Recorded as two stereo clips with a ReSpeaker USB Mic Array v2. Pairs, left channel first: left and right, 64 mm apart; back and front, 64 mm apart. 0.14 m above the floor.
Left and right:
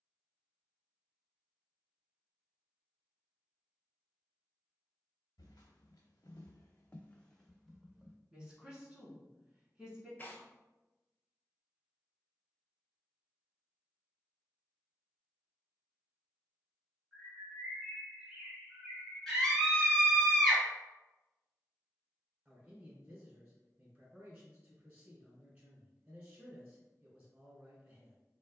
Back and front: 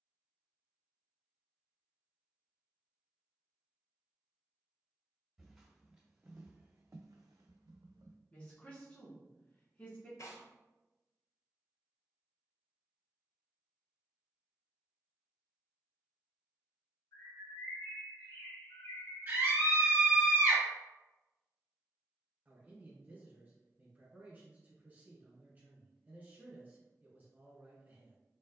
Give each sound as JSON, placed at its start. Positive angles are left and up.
{"t": 5.4, "sound": "footsteps", "azimuth_deg": 85, "distance_m": 1.0}
{"t": 8.3, "sound": "a woman speaking", "azimuth_deg": -140, "distance_m": 1.2}
{"t": 10.2, "sound": "tearing paper", "azimuth_deg": 150, "distance_m": 0.5}
{"t": 17.1, "sound": "a bird", "azimuth_deg": -160, "distance_m": 1.3}
{"t": 19.3, "sound": "a scream", "azimuth_deg": 5, "distance_m": 1.3}
{"t": 22.4, "sound": "a man speaking", "azimuth_deg": -35, "distance_m": 1.3}